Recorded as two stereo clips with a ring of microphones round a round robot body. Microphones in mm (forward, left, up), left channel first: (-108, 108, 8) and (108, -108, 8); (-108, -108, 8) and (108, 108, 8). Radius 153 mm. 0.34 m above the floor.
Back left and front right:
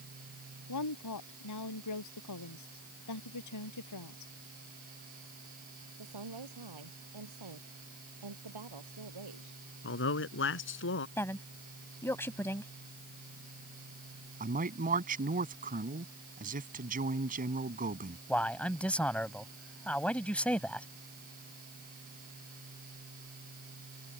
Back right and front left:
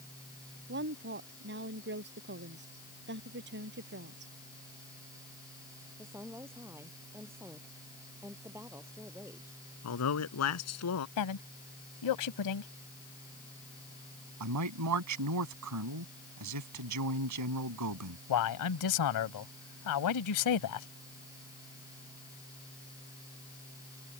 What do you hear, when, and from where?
0.7 s a woman speaking: 100° left
6.0 s a woman speaking: 35° right
9.8 s a man speaking: 175° right
11.2 s a woman speaking: 145° right
14.4 s a man speaking: 15° left
18.3 s a man speaking: 140° right